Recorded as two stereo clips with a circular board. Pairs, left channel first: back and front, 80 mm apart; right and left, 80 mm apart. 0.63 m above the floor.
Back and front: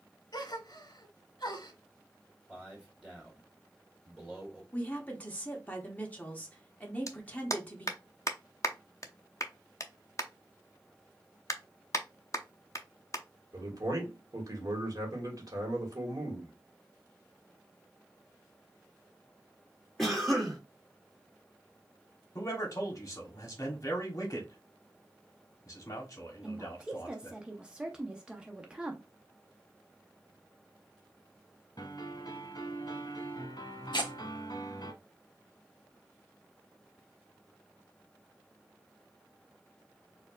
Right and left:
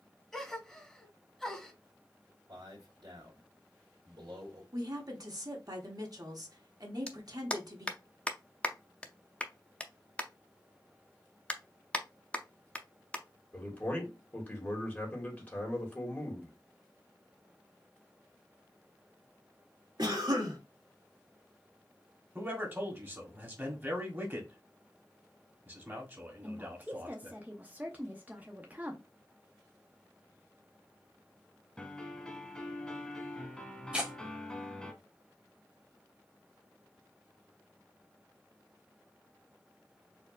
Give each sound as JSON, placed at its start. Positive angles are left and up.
{"t": 0.3, "sound": "a gasp", "azimuth_deg": -175, "distance_m": 0.8}
{"t": 2.5, "sound": "a man speaking", "azimuth_deg": 85, "distance_m": 1.7}
{"t": 4.7, "sound": "a woman speaking", "azimuth_deg": 115, "distance_m": 1.0}
{"t": 7.1, "sound": "a clap", "azimuth_deg": -160, "distance_m": 0.5}
{"t": 13.5, "sound": "a man speaking", "azimuth_deg": -30, "distance_m": 1.8}
{"t": 20.0, "sound": "a cough", "azimuth_deg": 95, "distance_m": 1.7}
{"t": 22.4, "sound": "a man speaking", "azimuth_deg": 145, "distance_m": 1.4}
{"t": 26.4, "sound": "a woman speaking", "azimuth_deg": 60, "distance_m": 0.6}
{"t": 31.8, "sound": "a piano", "azimuth_deg": -170, "distance_m": 0.8}
{"t": 33.9, "sound": "tearing paper", "azimuth_deg": 160, "distance_m": 0.9}